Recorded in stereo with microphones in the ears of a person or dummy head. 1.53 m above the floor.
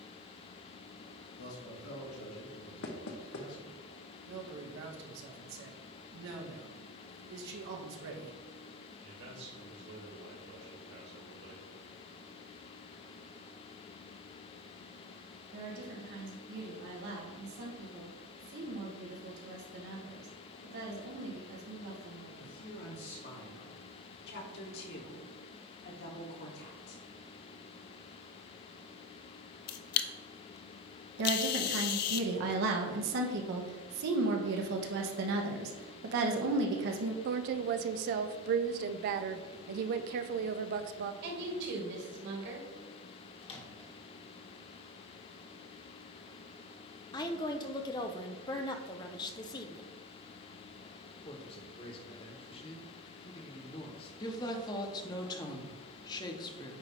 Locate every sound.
1.4 s a man speaking: 90° left, 3.5 m
2.8 s knocking: 55° left (ahead or behind), 1.0 m
4.3 s a man speaking: 70° right (ahead or behind), 1.6 m
9.0 s a man speaking: 65° right (ahead or behind), 3 m
15.5 s a woman speaking: 65° right (ahead or behind), 3 m
22.4 s a man speaking: 55° left (ahead or behind), 1.6 m
24.3 s a woman speaking: 60° left (ahead or behind), 2 m
29.7 s a camera shutter: 50° left (ahead or behind), 0.6 m
31.2 s a woman speaking: 65° right (ahead or behind), 1.4 m
37.2 s a woman speaking: 50° right (ahead or behind), 0.6 m
41.2 s a woman speaking: 60° right (ahead or behind), 2.5 m
43.4 s a microwave: 30° left (ahead or behind), 1.5 m
47.1 s a woman speaking: 20° left (ahead or behind), 0.7 m
51.2 s a man speaking: 25° left (ahead or behind), 1.4 m
54.2 s a woman speaking: 20° left (ahead or behind), 1.1 m